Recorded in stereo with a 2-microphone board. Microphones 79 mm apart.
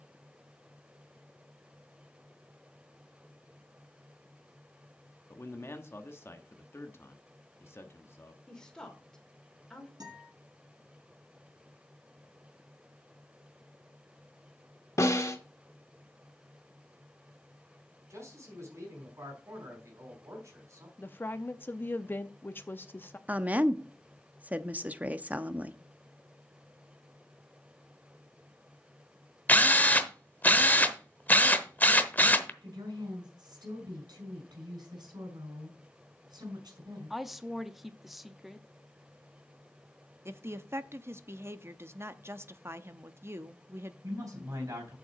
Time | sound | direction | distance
5.3 | a man speaking | 35° left (ahead or behind) | 1.1 m
8.5 | a woman speaking | 10° left (ahead or behind) | 2 m
10.0 | a guitar | 60° right (ahead or behind) | 5 m
15.0 | a snare drum | 40° left (ahead or behind) | 1.7 m
18.1 | a man speaking | 40° right (ahead or behind) | 4.5 m
21.0 | a woman speaking | 30° left (ahead or behind) | 0.5 m
23.3 | a woman speaking | 20° right (ahead or behind) | 0.6 m
29.5 | a drill | 25° left (ahead or behind) | 0.9 m
32.6 | a woman speaking | 70° right (ahead or behind) | 5 m
37.1 | a woman speaking | centre (ahead or behind) | 0.7 m
40.2 | a woman speaking | 35° right (ahead or behind) | 0.6 m
44.0 | a man speaking | 50° right (ahead or behind) | 4 m